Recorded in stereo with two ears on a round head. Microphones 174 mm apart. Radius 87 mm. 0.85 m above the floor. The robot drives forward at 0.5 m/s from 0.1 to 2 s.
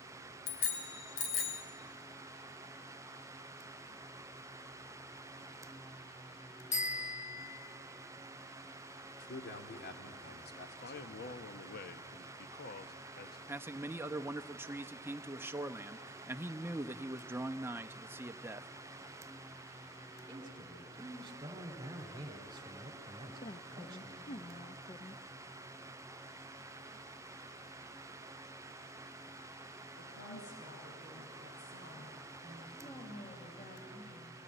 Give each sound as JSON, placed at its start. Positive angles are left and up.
{"t": 0.5, "sound": "a bicycle bell", "side_deg": 80, "distance_m": 3.0}
{"t": 6.7, "sound": "a bicycle bell", "side_deg": 40, "distance_m": 4.0}
{"t": 9.2, "sound": "a man speaking", "side_deg": 55, "distance_m": 2.5}
{"t": 10.7, "sound": "a man speaking", "side_deg": 50, "distance_m": 1.0}
{"t": 13.5, "sound": "a man speaking", "side_deg": -10, "distance_m": 0.7}
{"t": 20.3, "sound": "a man speaking", "side_deg": -25, "distance_m": 2.0}
{"t": 23.4, "sound": "a woman speaking", "side_deg": 25, "distance_m": 0.7}
{"t": 30.0, "sound": "a woman speaking", "side_deg": 75, "distance_m": 5.0}
{"t": 32.7, "sound": "a woman speaking", "side_deg": 35, "distance_m": 5.0}